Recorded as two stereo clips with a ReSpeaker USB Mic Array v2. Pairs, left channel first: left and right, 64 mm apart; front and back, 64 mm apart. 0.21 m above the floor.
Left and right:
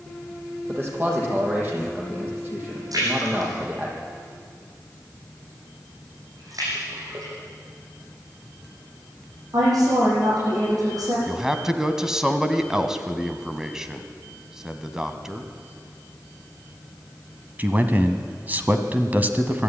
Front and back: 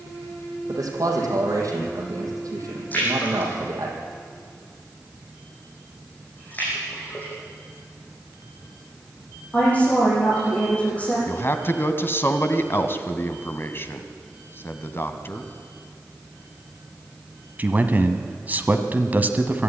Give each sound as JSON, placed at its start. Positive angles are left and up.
{"t": 0.7, "sound": "a man speaking", "azimuth_deg": -150, "distance_m": 6.0}
{"t": 2.9, "sound": "a splash", "azimuth_deg": -65, "distance_m": 7.5}
{"t": 9.5, "sound": "a woman speaking", "azimuth_deg": -70, "distance_m": 10.0}
{"t": 11.3, "sound": "a man speaking", "azimuth_deg": -15, "distance_m": 1.5}
{"t": 17.6, "sound": "a man speaking", "azimuth_deg": -135, "distance_m": 1.4}